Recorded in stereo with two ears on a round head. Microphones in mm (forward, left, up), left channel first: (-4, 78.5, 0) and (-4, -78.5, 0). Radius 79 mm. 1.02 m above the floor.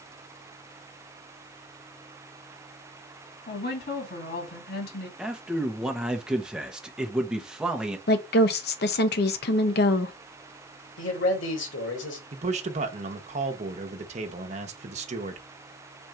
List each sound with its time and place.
3.5 s a woman speaking: 60° left (ahead or behind), 2.5 m
5.2 s a man speaking: 5° right (ahead or behind), 0.9 m
8.1 s a woman speaking: 60° left (ahead or behind), 0.8 m
11.0 s a man speaking: 75° left (ahead or behind), 2.5 m
12.3 s a man speaking: 40° right (ahead or behind), 1.0 m